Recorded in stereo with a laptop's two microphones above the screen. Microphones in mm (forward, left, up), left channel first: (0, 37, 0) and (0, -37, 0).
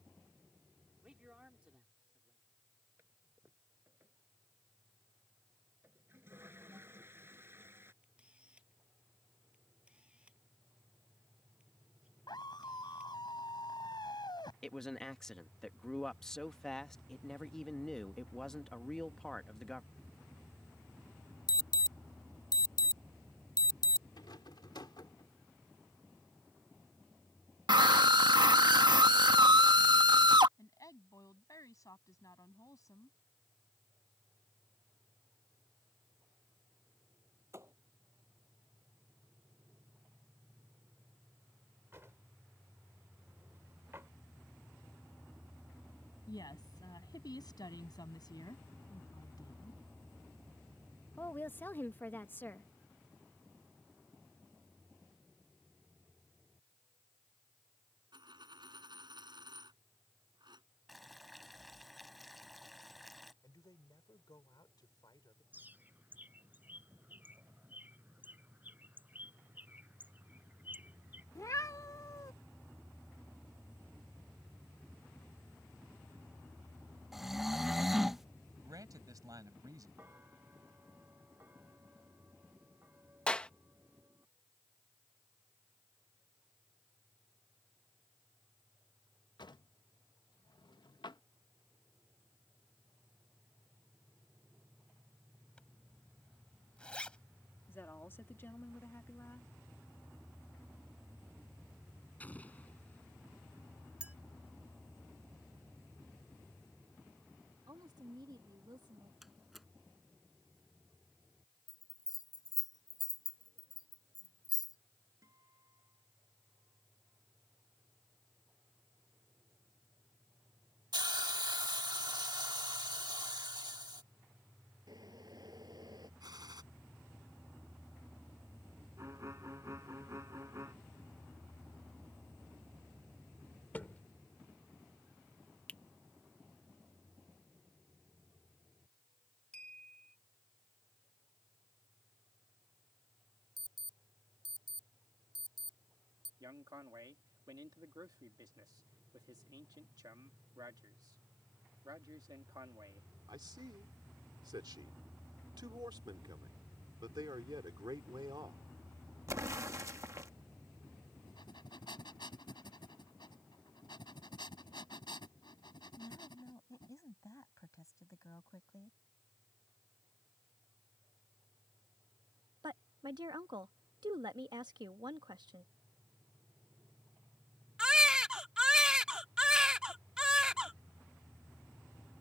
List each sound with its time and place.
1.0 s a man speaking: 15° right (ahead or behind)
3.0 s a toilet flushing: 30° right (ahead or behind)
8.0 s a camera shutter: 15° right (ahead or behind)
12.3 s a scream: 75° left (ahead or behind)
14.6 s a man speaking: 5° left (ahead or behind)
21.5 s an alarm: 65° left (ahead or behind)
24.2 s a rattle: 75° left (ahead or behind)
27.7 s a scream: 80° right
30.6 s a woman speaking: 50° left (ahead or behind)
37.5 s a thud: 40° right (ahead or behind)
41.9 s a drawer: 35° right (ahead or behind)
46.3 s a woman speaking: 60° left (ahead or behind)
51.2 s a woman speaking: 25° left (ahead or behind)
58.1 s a dropped coin: 85° right
60.9 s boiling: centre (ahead or behind)
63.4 s a man speaking: 65° left (ahead or behind)
65.5 s a bird: 25° right (ahead or behind)
71.3 s a cat meowing: 45° left (ahead or behind)
77.1 s snoring: 5° right (ahead or behind)
78.6 s a man speaking: 55° right (ahead or behind)
80.0 s a bell: 30° right (ahead or behind)
83.3 s a clap: 15° left (ahead or behind)
89.4 s a drawer: 85° left
95.6 s a zipper: 15° left (ahead or behind)
97.7 s a woman speaking: 30° left (ahead or behind)
102.2 s an explosion: 20° left (ahead or behind)
104.0 s a clink: 15° right (ahead or behind)
107.7 s a woman speaking: 75° right (ahead or behind)
109.2 s a door slam: 5° right (ahead or behind)
111.7 s a bell: 60° left (ahead or behind)
115.2 s a guitar: 50° right (ahead or behind)
120.9 s a hiss: 70° right (ahead or behind)
124.9 s boiling: 65° right (ahead or behind)
126.2 s a gunshot: 65° right (ahead or behind)
129.0 s a violin: 40° right (ahead or behind)
133.7 s a thud: 25° left (ahead or behind)
135.7 s a finger snap: 20° left (ahead or behind)
139.5 s a clink: 15° left (ahead or behind)
143.6 s an alarm: 85° right
146.4 s a man speaking: 60° right (ahead or behind)
153.3 s a man speaking: 75° right (ahead or behind)
159.3 s an explosion: 45° right (ahead or behind)
161.2 s breathing: 85° left
166.0 s a woman speaking: 45° left (ahead or behind)
172.6 s a woman speaking: 75° right (ahead or behind)
177.8 s a baby crying: 10° right (ahead or behind)